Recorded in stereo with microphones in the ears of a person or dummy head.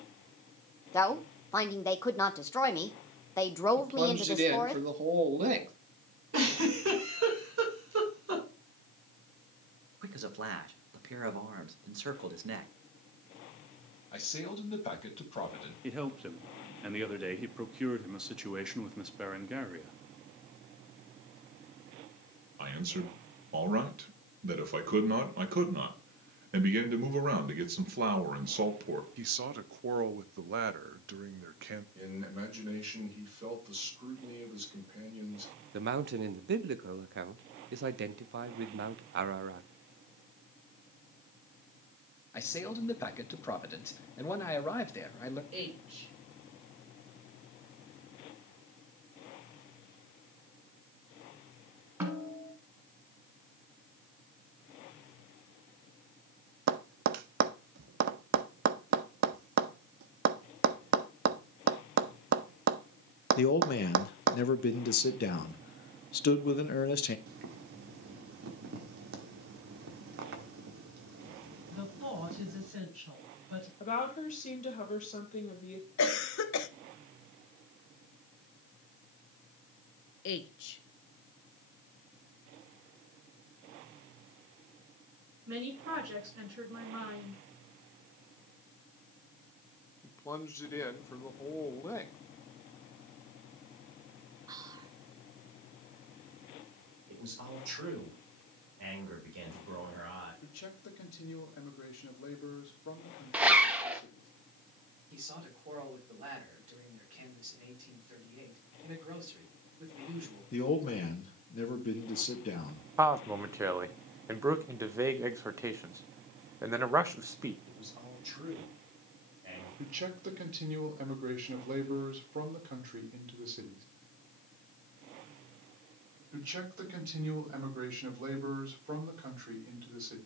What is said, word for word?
So, finding they could not destroy me, they drove me into this it forest in for the whole length. Quick as a flash, a pair of arms encircled his neck. I sailed in the packet to Providence. It helped him, and the other day he procured him a situation with Miss Berengaria. I answered, all right, that if I could not, I could not, and began to move around to get some flour and salt pork. He sought a quarrel with the latter during their camp. In imagination, he felt the scrutiny of his companions. The mountain in the biblical account is identified with Mount Ararat. I sailed in the packet to Providence, and when I arrived there, I learned H. The old man, never bidden to sit down, stood with an earnest hand. The thought is essential, but about her seemed to hover something of the H. Many projects entered my mind. He plunged it in for the whole length. It was all true. Anger began to grow in her eye. To check the continual emigration of laborers from the country. He sought a quarrel with the latter during their canvass in eighteen thirty-eight in a grocery with the usual. The old man, never bidden to sit down, paused momentarily and broke into vague exhortations, and then a rush of speech. It was all true. And to check the continual emigration of laborers from the country into the cities. To check the continual emigration of laborers from the country into the city.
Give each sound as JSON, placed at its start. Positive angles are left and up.
{"t": 0.9, "sound": "a woman speaking", "side_deg": 15, "distance_m": 0.8}
{"t": 3.8, "sound": "a man speaking", "side_deg": -40, "distance_m": 1.4}
{"t": 6.3, "sound": "a giggle", "side_deg": -80, "distance_m": 4.0}
{"t": 10.0, "sound": "a man speaking", "side_deg": -65, "distance_m": 1.2}
{"t": 14.1, "sound": "a man speaking", "side_deg": 30, "distance_m": 2.5}
{"t": 15.8, "sound": "a man speaking", "side_deg": -10, "distance_m": 0.6}
{"t": 22.6, "sound": "a man speaking", "side_deg": -50, "distance_m": 1.4}
{"t": 29.2, "sound": "a man speaking", "side_deg": -60, "distance_m": 0.7}
{"t": 31.9, "sound": "a man speaking", "side_deg": -30, "distance_m": 4.0}
{"t": 35.7, "sound": "a man speaking", "side_deg": -60, "distance_m": 0.6}
{"t": 42.3, "sound": "a man speaking", "side_deg": 20, "distance_m": 1.1}
{"t": 45.5, "sound": "a woman speaking", "side_deg": -35, "distance_m": 4.0}
{"t": 52.0, "sound": "a snare drum", "side_deg": -10, "distance_m": 1.8}
{"t": 56.7, "sound": "tapping", "side_deg": -55, "distance_m": 0.5}
{"t": 63.4, "sound": "a man speaking", "side_deg": 50, "distance_m": 0.8}
{"t": 67.3, "sound": "boiling", "side_deg": -60, "distance_m": 1.4}
{"t": 71.7, "sound": "a woman speaking", "side_deg": -70, "distance_m": 7.5}
{"t": 73.8, "sound": "a woman speaking", "side_deg": 35, "distance_m": 1.8}
{"t": 76.0, "sound": "a cough", "side_deg": 70, "distance_m": 0.9}
{"t": 80.2, "sound": "a woman speaking", "side_deg": 55, "distance_m": 0.7}
{"t": 85.5, "sound": "a woman speaking", "side_deg": -70, "distance_m": 7.5}
{"t": 90.0, "sound": "a man speaking", "side_deg": 15, "distance_m": 0.9}
{"t": 94.5, "sound": "whispering", "side_deg": -20, "distance_m": 1.1}
{"t": 97.1, "sound": "a man speaking", "side_deg": -70, "distance_m": 4.5}
{"t": 100.4, "sound": "a man speaking", "side_deg": 80, "distance_m": 2.5}
{"t": 103.3, "sound": "a zipper", "side_deg": -5, "distance_m": 0.8}
{"t": 105.1, "sound": "a man speaking", "side_deg": -40, "distance_m": 6.5}
{"t": 110.5, "sound": "a man speaking", "side_deg": 40, "distance_m": 1.6}
{"t": 113.0, "sound": "a man speaking", "side_deg": -15, "distance_m": 0.7}
{"t": 117.7, "sound": "a man speaking", "side_deg": -35, "distance_m": 6.0}
{"t": 119.8, "sound": "a man speaking", "side_deg": -45, "distance_m": 1.9}
{"t": 126.3, "sound": "a man speaking", "side_deg": -45, "distance_m": 5.5}